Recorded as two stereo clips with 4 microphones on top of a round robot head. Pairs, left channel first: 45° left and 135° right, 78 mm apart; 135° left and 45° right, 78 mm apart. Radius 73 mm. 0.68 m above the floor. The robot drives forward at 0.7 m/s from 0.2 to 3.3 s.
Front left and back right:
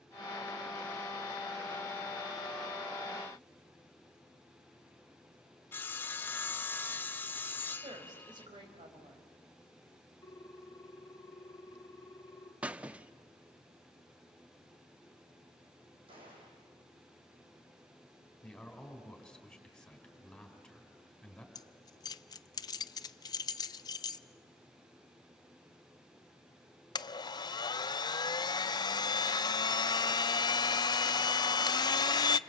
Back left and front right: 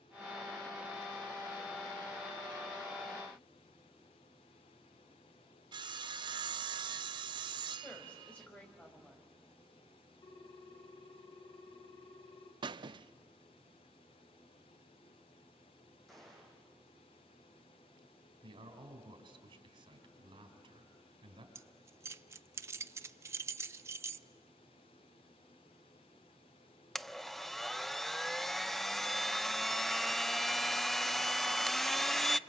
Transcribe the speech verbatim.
First, it's a great compliment. They are all books which excite laughter, and that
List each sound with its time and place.
5.7 s sawing: 20° right, 0.5 m
7.8 s a woman speaking: 155° right, 5 m
10.2 s a ringtone: 120° left, 1.5 m
12.6 s a squeak: 60° right, 0.6 m
16.1 s a gunshot: 140° right, 5.5 m
18.4 s a man speaking: 35° right, 4 m
21.6 s keys jangling: 10° left, 0.7 m
26.9 s a blender: 45° left, 0.7 m